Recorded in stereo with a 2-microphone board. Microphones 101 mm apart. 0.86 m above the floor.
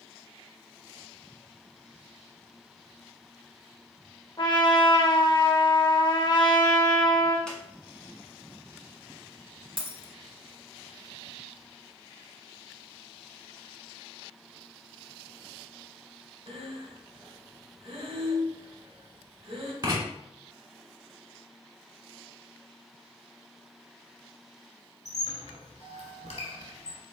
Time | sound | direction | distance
4.4 | a trumpet | 45° left (ahead or behind) | 0.8 m
7.5 | a squeak | 10° left (ahead or behind) | 1.1 m
9.8 | a dropped coin | 50° right (ahead or behind) | 0.7 m
16.5 | breathing | 65° right (ahead or behind) | 1.0 m
19.8 | writing | 40° right (ahead or behind) | 1.8 m
25.1 | a squeak | 80° left | 1.5 m